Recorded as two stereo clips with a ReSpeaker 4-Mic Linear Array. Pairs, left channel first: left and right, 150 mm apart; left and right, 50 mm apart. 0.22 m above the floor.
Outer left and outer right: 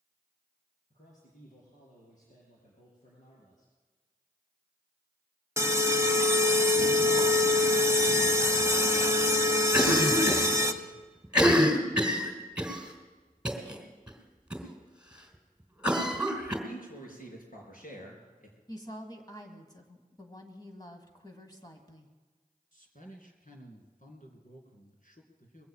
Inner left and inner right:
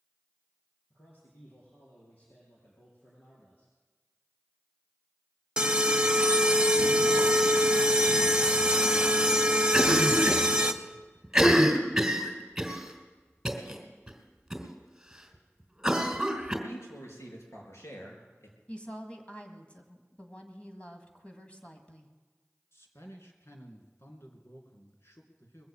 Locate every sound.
0.9 s a man speaking: 55° left (ahead or behind), 4.5 m
5.6 s an alarm: 20° right (ahead or behind), 0.7 m
9.7 s a cough: 5° right (ahead or behind), 3 m
16.7 s a man speaking: 70° left (ahead or behind), 5 m
18.7 s a woman speaking: 25° left (ahead or behind), 1.7 m
22.7 s a man speaking: 65° left (ahead or behind), 2.5 m